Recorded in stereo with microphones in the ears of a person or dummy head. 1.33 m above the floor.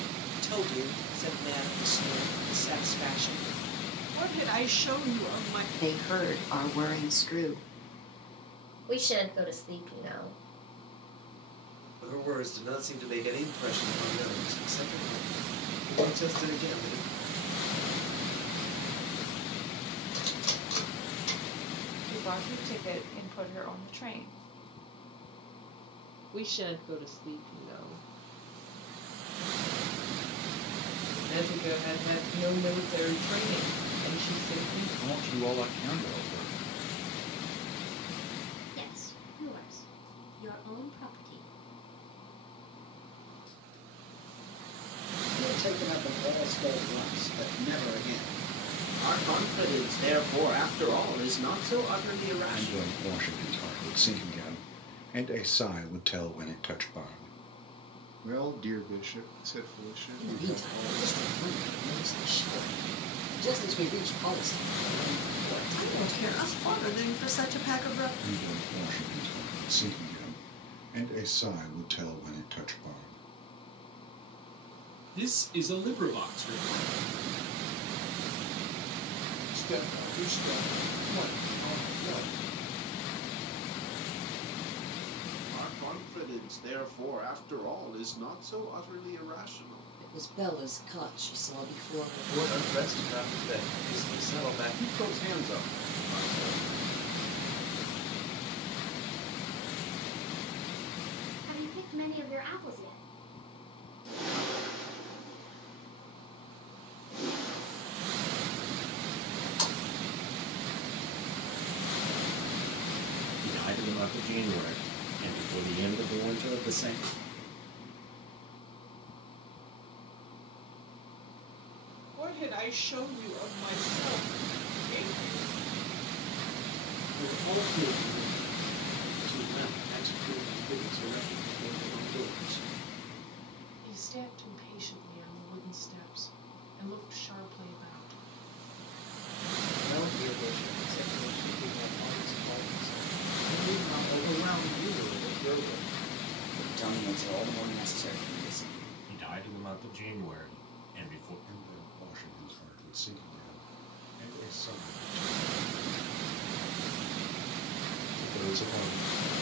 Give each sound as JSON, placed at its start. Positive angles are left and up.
{"t": 0.4, "sound": "a man speaking", "side_deg": -25, "distance_m": 0.7}
{"t": 4.1, "sound": "a woman speaking", "side_deg": -70, "distance_m": 0.6}
{"t": 5.7, "sound": "a woman speaking", "side_deg": 25, "distance_m": 0.6}
{"t": 8.9, "sound": "a woman speaking", "side_deg": -45, "distance_m": 1.2}
{"t": 12.0, "sound": "a man speaking", "side_deg": -70, "distance_m": 1.4}
{"t": 16.0, "sound": "dripping", "side_deg": 40, "distance_m": 1.3}
{"t": 22.1, "sound": "a woman speaking", "side_deg": 20, "distance_m": 0.7}
{"t": 26.3, "sound": "a woman speaking", "side_deg": -25, "distance_m": 0.5}
{"t": 31.1, "sound": "a woman speaking", "side_deg": -40, "distance_m": 1.5}
{"t": 35.0, "sound": "a man speaking", "side_deg": 20, "distance_m": 0.6}
{"t": 38.8, "sound": "a woman speaking", "side_deg": 60, "distance_m": 0.8}
{"t": 45.4, "sound": "a man speaking", "side_deg": -65, "distance_m": 1.4}
{"t": 49.0, "sound": "a man speaking", "side_deg": -40, "distance_m": 0.8}
{"t": 52.5, "sound": "a man speaking", "side_deg": 10, "distance_m": 0.6}
{"t": 58.2, "sound": "a man speaking", "side_deg": -60, "distance_m": 0.6}
{"t": 60.2, "sound": "a man speaking", "side_deg": -25, "distance_m": 1.2}
{"t": 65.8, "sound": "a woman speaking", "side_deg": 85, "distance_m": 0.7}
{"t": 68.2, "sound": "a man speaking", "side_deg": -50, "distance_m": 1.6}
{"t": 75.2, "sound": "a man speaking", "side_deg": -70, "distance_m": 1.9}
{"t": 79.5, "sound": "a woman speaking", "side_deg": -15, "distance_m": 1.0}
{"t": 85.5, "sound": "a man speaking", "side_deg": -70, "distance_m": 1.1}
{"t": 90.0, "sound": "a woman speaking", "side_deg": -40, "distance_m": 1.0}
{"t": 92.3, "sound": "a man speaking", "side_deg": 0, "distance_m": 1.6}
{"t": 94.8, "sound": "a man speaking", "side_deg": -15, "distance_m": 0.8}
{"t": 101.5, "sound": "a woman speaking", "side_deg": -65, "distance_m": 1.1}
{"t": 104.0, "sound": "a whoosh", "side_deg": 0, "distance_m": 0.8}
{"t": 109.6, "sound": "a splash", "side_deg": 25, "distance_m": 1.2}
{"t": 113.4, "sound": "a man speaking", "side_deg": -60, "distance_m": 0.6}
{"t": 117.0, "sound": "a snare drum", "side_deg": -65, "distance_m": 1.2}
{"t": 122.2, "sound": "a woman speaking", "side_deg": -30, "distance_m": 1.3}
{"t": 127.2, "sound": "a man speaking", "side_deg": -65, "distance_m": 1.5}
{"t": 133.8, "sound": "a woman speaking", "side_deg": -70, "distance_m": 1.8}
{"t": 139.8, "sound": "a man speaking", "side_deg": 70, "distance_m": 0.6}
{"t": 146.6, "sound": "a man speaking", "side_deg": 25, "distance_m": 0.5}
{"t": 149.1, "sound": "a man speaking", "side_deg": 0, "distance_m": 1.8}
{"t": 151.4, "sound": "a man speaking", "side_deg": -70, "distance_m": 1.7}
{"t": 158.2, "sound": "a man speaking", "side_deg": -60, "distance_m": 1.7}